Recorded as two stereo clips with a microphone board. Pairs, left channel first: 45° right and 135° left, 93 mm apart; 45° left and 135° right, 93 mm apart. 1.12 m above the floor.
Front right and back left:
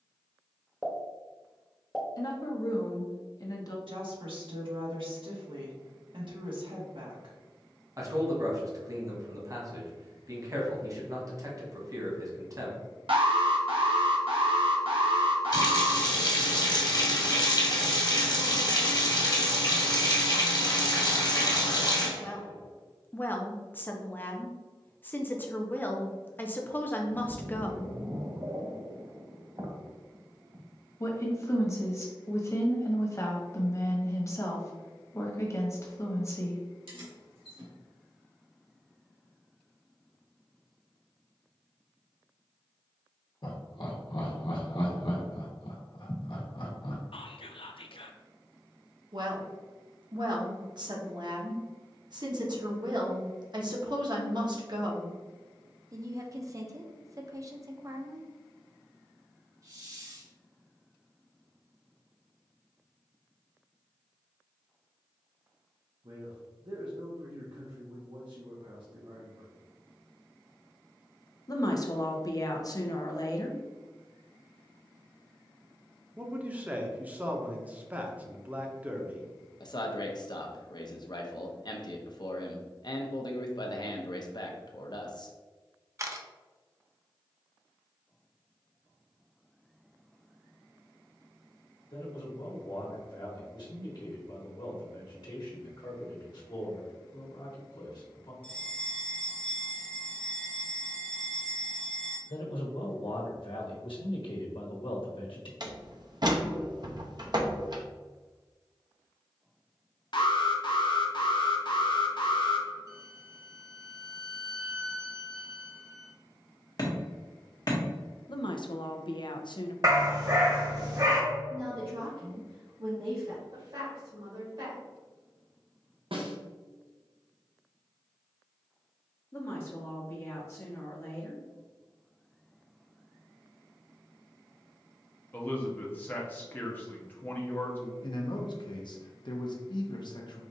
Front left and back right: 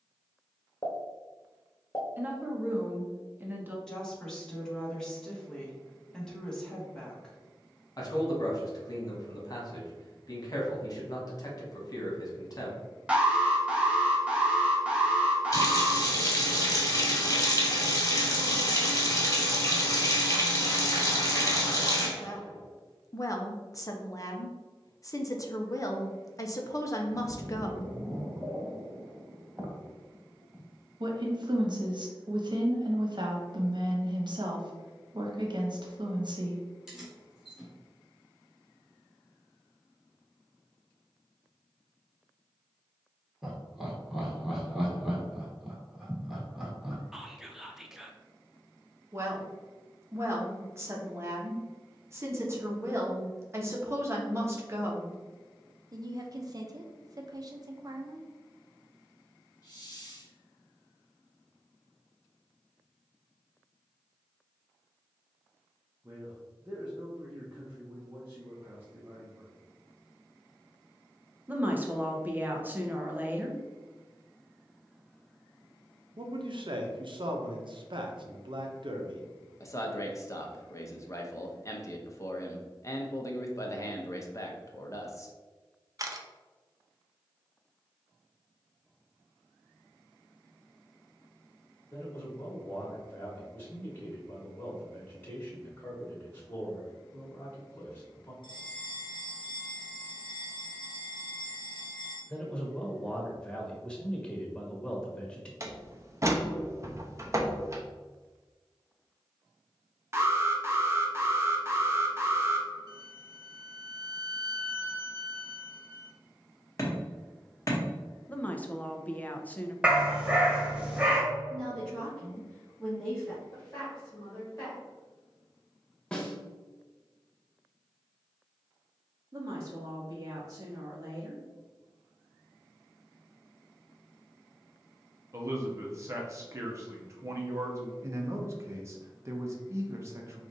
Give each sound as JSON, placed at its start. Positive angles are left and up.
{"t": 0.8, "sound": "a pop", "azimuth_deg": 45, "distance_m": 0.9}
{"t": 2.2, "sound": "a woman speaking", "azimuth_deg": -75, "distance_m": 1.0}
{"t": 3.9, "sound": "a woman speaking", "azimuth_deg": 130, "distance_m": 1.6}
{"t": 8.0, "sound": "a man speaking", "azimuth_deg": 90, "distance_m": 1.5}
{"t": 13.1, "sound": "an alarm", "azimuth_deg": 150, "distance_m": 1.1}
{"t": 15.5, "sound": "a running tap", "azimuth_deg": -5, "distance_m": 1.6}
{"t": 22.2, "sound": "a woman speaking", "azimuth_deg": 15, "distance_m": 0.7}
{"t": 27.1, "sound": "a splash", "azimuth_deg": 155, "distance_m": 1.1}
{"t": 31.0, "sound": "a woman speaking", "azimuth_deg": -100, "distance_m": 1.2}
{"t": 36.9, "sound": "keys jangling", "azimuth_deg": 140, "distance_m": 1.9}
{"t": 43.4, "sound": "laughter", "azimuth_deg": -50, "distance_m": 1.3}
{"t": 47.1, "sound": "whispering", "azimuth_deg": -50, "distance_m": 0.7}
{"t": 49.1, "sound": "a woman speaking", "azimuth_deg": 170, "distance_m": 1.2}
{"t": 55.9, "sound": "a woman speaking", "azimuth_deg": -175, "distance_m": 0.8}
{"t": 59.6, "sound": "a hiss", "azimuth_deg": 90, "distance_m": 1.5}
{"t": 66.0, "sound": "a man speaking", "azimuth_deg": 165, "distance_m": 0.9}
{"t": 71.5, "sound": "a woman speaking", "azimuth_deg": -70, "distance_m": 0.8}
{"t": 76.2, "sound": "a man speaking", "azimuth_deg": -155, "distance_m": 0.8}
{"t": 79.6, "sound": "a man speaking", "azimuth_deg": -10, "distance_m": 0.8}
{"t": 86.0, "sound": "a camera shutter", "azimuth_deg": -175, "distance_m": 0.6}
{"t": 91.9, "sound": "a man speaking", "azimuth_deg": -20, "distance_m": 1.4}
{"t": 98.4, "sound": "a bell", "azimuth_deg": 25, "distance_m": 1.3}
{"t": 102.3, "sound": "a man speaking", "azimuth_deg": -35, "distance_m": 1.3}
{"t": 105.6, "sound": "a door slam", "azimuth_deg": 170, "distance_m": 0.7}
{"t": 110.1, "sound": "an alarm", "azimuth_deg": -75, "distance_m": 0.7}
{"t": 112.9, "sound": "a violin", "azimuth_deg": -170, "distance_m": 0.6}
{"t": 116.8, "sound": "hammering", "azimuth_deg": -5, "distance_m": 1.2}
{"t": 118.3, "sound": "a woman speaking", "azimuth_deg": -25, "distance_m": 0.6}
{"t": 119.8, "sound": "a dog barking", "azimuth_deg": 155, "distance_m": 1.1}
{"t": 121.5, "sound": "a woman speaking", "azimuth_deg": 130, "distance_m": 1.8}
{"t": 123.5, "sound": "a woman speaking", "azimuth_deg": 110, "distance_m": 1.7}
{"t": 126.1, "sound": "a snare drum", "azimuth_deg": 125, "distance_m": 0.9}
{"t": 129.3, "sound": "a woman speaking", "azimuth_deg": -95, "distance_m": 0.9}
{"t": 135.3, "sound": "a man speaking", "azimuth_deg": -100, "distance_m": 0.9}
{"t": 138.0, "sound": "a man speaking", "azimuth_deg": -75, "distance_m": 0.8}